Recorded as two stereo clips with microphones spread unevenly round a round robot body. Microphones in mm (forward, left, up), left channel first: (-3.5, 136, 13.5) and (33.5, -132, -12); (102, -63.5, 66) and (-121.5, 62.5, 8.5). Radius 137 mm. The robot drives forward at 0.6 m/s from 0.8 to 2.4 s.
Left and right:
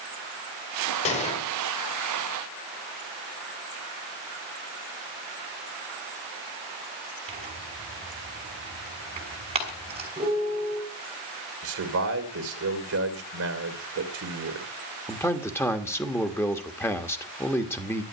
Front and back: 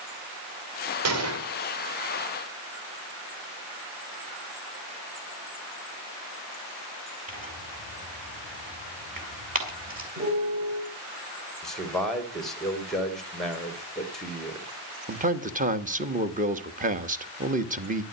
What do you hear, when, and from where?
1.1 s a gunshot: 165° left, 2.5 m; by 1.5 s 170° left, 2.5 m
7.3 s tearing paper: 150° right, 5.5 m
10.2 s a piano: 155° right, 6.5 m
11.6 s a man speaking: 120° right, 2.5 m
15.1 s a man speaking: straight behind, 1.2 m